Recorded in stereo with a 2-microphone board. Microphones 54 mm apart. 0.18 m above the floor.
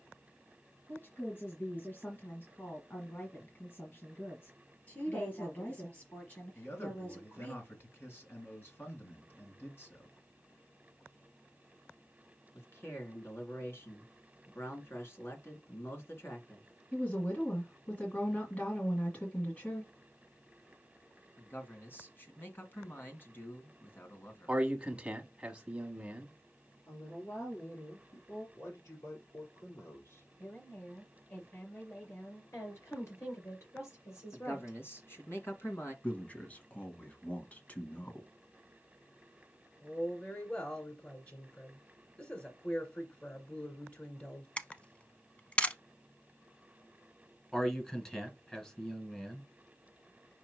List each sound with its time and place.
0.9 s a woman speaking: 40° left (ahead or behind), 1.7 m
4.9 s a woman speaking: 30° left (ahead or behind), 4 m
6.5 s a man speaking: 45° left (ahead or behind), 2.5 m
12.5 s a man speaking: 45° left (ahead or behind), 2.5 m
16.9 s a woman speaking: 30° left (ahead or behind), 1.8 m
21.4 s a man speaking: 40° left (ahead or behind), 1.9 m
24.5 s a man speaking: 20° right (ahead or behind), 1.0 m
26.9 s a woman speaking: 50° left (ahead or behind), 3 m
28.6 s a man speaking: 50° left (ahead or behind), 4.5 m
30.4 s a woman speaking: 35° left (ahead or behind), 4 m
32.5 s a woman speaking: 50° left (ahead or behind), 4 m
34.3 s a man speaking: 45° left (ahead or behind), 1.9 m
36.0 s a man speaking: 25° left (ahead or behind), 1.2 m
39.8 s a woman speaking: 30° left (ahead or behind), 2 m
44.6 s a camera shutter: 25° left (ahead or behind), 0.6 m
47.5 s a man speaking: 10° left (ahead or behind), 1.9 m